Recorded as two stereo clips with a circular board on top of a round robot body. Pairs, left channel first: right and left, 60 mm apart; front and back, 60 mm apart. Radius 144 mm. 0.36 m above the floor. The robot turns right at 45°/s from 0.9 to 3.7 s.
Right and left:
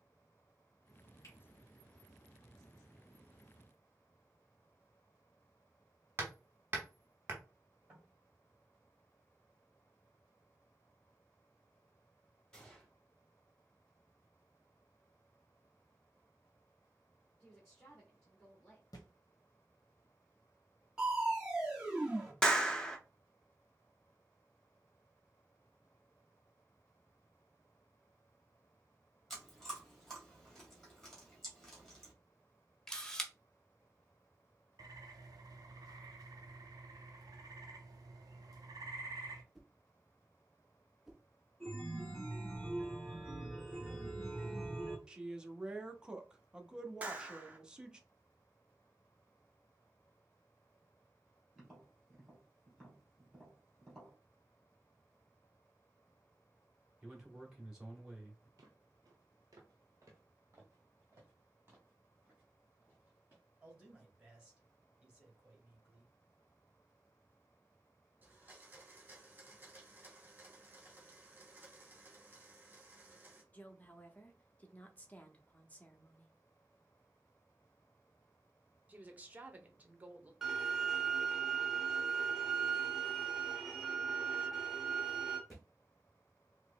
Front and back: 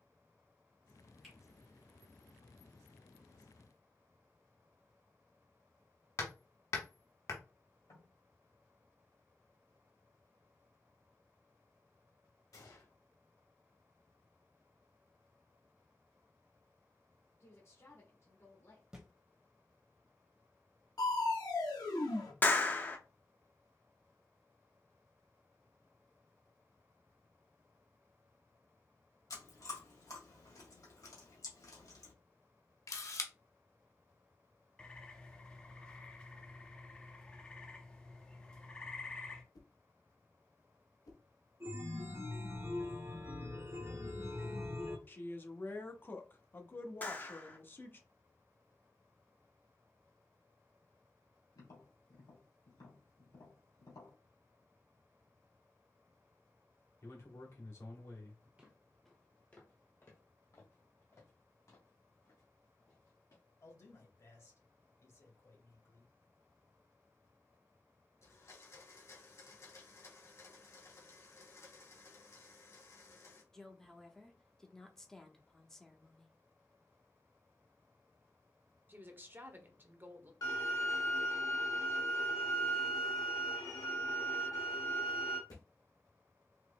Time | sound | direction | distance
1.2 | a finger snap | 95° right | 2.5 m
6.2 | hammering | 35° left | 1.0 m
7.9 | knocking | 20° left | 2 m
12.5 | a gunshot | 10° right | 2 m
17.4 | a woman speaking | 5° left | 1.9 m
18.9 | a thud | 105° right | 0.8 m
21.0 | crushing | 15° left | 0.7 m
22.4 | a clap | 20° right | 0.9 m
29.3 | chewing | straight ahead | 2.5 m
32.9 | a camera shutter | 10° right | 0.9 m
34.8 | a bird | 75° left | 0.6 m
39.5 | a whoosh | 5° left | 0.7 m
41.6 | a chime | 175° right | 1.9 m
45.1 | a woman speaking | 25° left | 1.0 m
47.0 | a clap | 40° left | 1.0 m
51.5 | tapping | straight ahead | 2.0 m
57.0 | a man speaking | 10° left | 1.8 m
58.6 | footsteps | 110° left | 0.6 m
63.6 | a man speaking | 20° left | 2 m
68.2 | a blender | 30° left | 1.9 m
73.5 | a woman speaking | 70° right | 0.9 m
78.9 | a woman speaking | 145° left | 1.1 m
80.4 | a violin | 10° left | 1.2 m
85.5 | a thud | 5° left | 2 m